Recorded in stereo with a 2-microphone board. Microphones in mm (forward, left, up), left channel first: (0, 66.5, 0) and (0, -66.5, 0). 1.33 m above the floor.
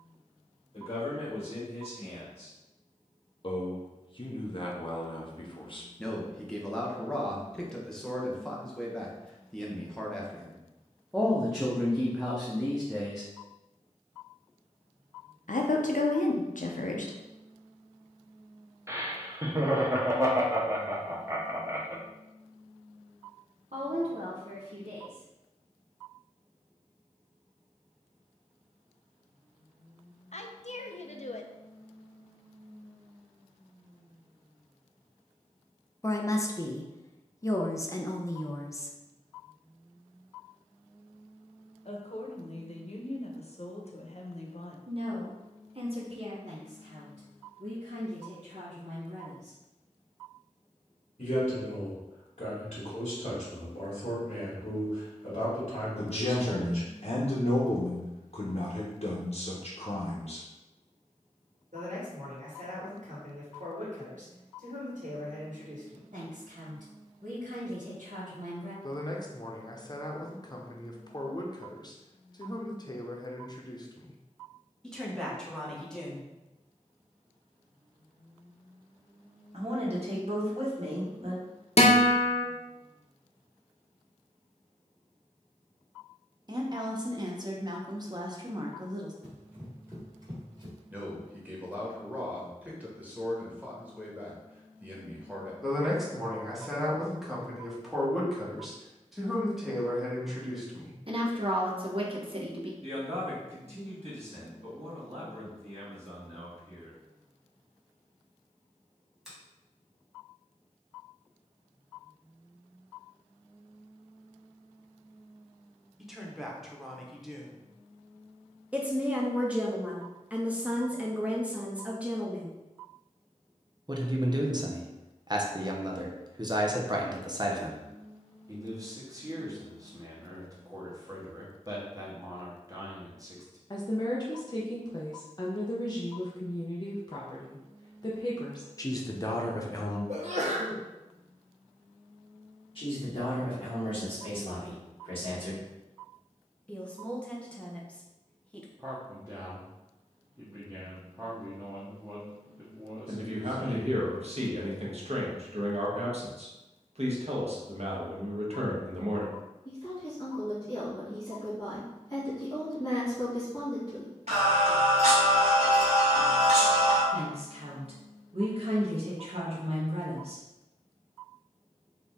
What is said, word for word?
The government was in his hands. Oh, you knew that well enough before. No, he gave a loud hurrah, picked up his sword, and fought his way back, the enemy hard after him. All the children keep house in these days. I vote to go in, Jeff urged. All went well for a few days. I dare you to do it. Or I must be, yours and only yours. Accordingly, the union of the soul to a heavenly body. No, answered Pierre. Thanks, Count. Will you kindly take charge of my umbrellas? Yet to know, got into close touch with a Barthorpe man who, about the time of a gentleman and a nobleman, could not have done such crimes. So the next morning I set out with a company of poor woodcutters, to whom the tailor had introduced me. Thanks, Count. Will you kindly take charge of my umbrella? So the next morning I set out with a company of poor woodcutters, to whom the tailor had introduced me. He turned back to Ronnie Doon. I wanted to take both with me, but... Aunt Allison answered Malcolm's last remark a little. No, he gave a loud hurrah, picked up his sword, and fought his way back, the enemy hard at. So the next morning I set out with a company of poor woodcutters, to whom the tailor had introduced me. And after all, it's a wicked city to be. The Angave continued to descend, but what a labyrinth the Amazon now appeared. He turned back to Ronnie Doon. Its men were gentlemen, and the sons and grandsons of gentlemen. What have you been doing, Sonny? Asked the young mother, whose eyes had brightened at the sight of him. He lived six years in this manner at the court of Frederick, but that monarch dying at sixty. As the marriage was taking place under the regime of community property, the papers... She's the daughter of Elmer... She's the daughter of Elmer's in Space Lobby, Chris answered. Peel small tent turnips. He'd park them down. He began, hardly knowing what it was. And if you happen to hear or see anything strange during our absence, please tell us of the matter when we return in the morning. We thought his uncle looked ill when he said goodbye, and that the old man spoke despondently. Thanks, Count. Will you kindly take charge of my umbrellas?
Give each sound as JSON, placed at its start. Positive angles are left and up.
{"t": 0.7, "sound": "a man speaking", "side_deg": 50, "distance_m": 2.0}
{"t": 3.4, "sound": "a man speaking", "side_deg": 40, "distance_m": 0.9}
{"t": 6.0, "sound": "a man speaking", "side_deg": 5, "distance_m": 0.7}
{"t": 11.1, "sound": "a man speaking", "side_deg": 0, "distance_m": 0.6}
{"t": 15.5, "sound": "a woman speaking", "side_deg": 80, "distance_m": 0.5}
{"t": 18.9, "sound": "laughter", "side_deg": -20, "distance_m": 0.8}
{"t": 23.7, "sound": "a woman speaking", "side_deg": -60, "distance_m": 0.9}
{"t": 30.3, "sound": "a woman speaking", "side_deg": 60, "distance_m": 0.5}
{"t": 36.0, "sound": "a woman speaking", "side_deg": 25, "distance_m": 0.5}
{"t": 41.9, "sound": "a woman speaking", "side_deg": 55, "distance_m": 0.7}
{"t": 44.9, "sound": "a woman speaking", "side_deg": -50, "distance_m": 1.0}
{"t": 46.4, "sound": "a woman speaking", "side_deg": -80, "distance_m": 1.1}
{"t": 51.2, "sound": "a man speaking", "side_deg": 55, "distance_m": 1.9}
{"t": 56.0, "sound": "a man speaking", "side_deg": 60, "distance_m": 0.7}
{"t": 61.7, "sound": "a man speaking", "side_deg": -80, "distance_m": 1.7}
{"t": 66.1, "sound": "a woman speaking", "side_deg": -80, "distance_m": 2.0}
{"t": 68.8, "sound": "a man speaking", "side_deg": 30, "distance_m": 0.7}
{"t": 74.8, "sound": "a man speaking", "side_deg": 5, "distance_m": 1.2}
{"t": 79.5, "sound": "a woman speaking", "side_deg": -50, "distance_m": 1.4}
{"t": 81.8, "sound": "a guitar", "side_deg": 50, "distance_m": 0.6}
{"t": 86.5, "sound": "a woman speaking", "side_deg": -35, "distance_m": 0.8}
{"t": 89.2, "sound": "running footsteps", "side_deg": -10, "distance_m": 1.6}
{"t": 90.9, "sound": "a man speaking", "side_deg": -10, "distance_m": 1.2}
{"t": 95.6, "sound": "a man speaking", "side_deg": 0, "distance_m": 1.3}
{"t": 101.1, "sound": "a woman speaking", "side_deg": -45, "distance_m": 0.9}
{"t": 102.8, "sound": "a man speaking", "side_deg": -55, "distance_m": 1.6}
{"t": 109.2, "sound": "a finger snap", "side_deg": 0, "distance_m": 2.0}
{"t": 116.0, "sound": "a man speaking", "side_deg": 0, "distance_m": 0.9}
{"t": 118.7, "sound": "a woman speaking", "side_deg": -10, "distance_m": 0.6}
{"t": 123.9, "sound": "a man speaking", "side_deg": -35, "distance_m": 0.6}
{"t": 128.5, "sound": "a man speaking", "side_deg": -25, "distance_m": 1.1}
{"t": 133.7, "sound": "a woman speaking", "side_deg": 35, "distance_m": 0.6}
{"t": 138.8, "sound": "a man speaking", "side_deg": 25, "distance_m": 0.6}
{"t": 140.1, "sound": "a sneeze", "side_deg": -60, "distance_m": 1.0}
{"t": 142.8, "sound": "a man speaking", "side_deg": 45, "distance_m": 1.9}
{"t": 146.7, "sound": "a woman speaking", "side_deg": 10, "distance_m": 0.8}
{"t": 148.8, "sound": "a man speaking", "side_deg": -20, "distance_m": 0.8}
{"t": 153.1, "sound": "a man speaking", "side_deg": -55, "distance_m": 1.0}
{"t": 159.7, "sound": "a woman speaking", "side_deg": 30, "distance_m": 1.6}
{"t": 164.3, "sound": "singing", "side_deg": -55, "distance_m": 1.9}
{"t": 167.1, "sound": "a woman speaking", "side_deg": -50, "distance_m": 1.0}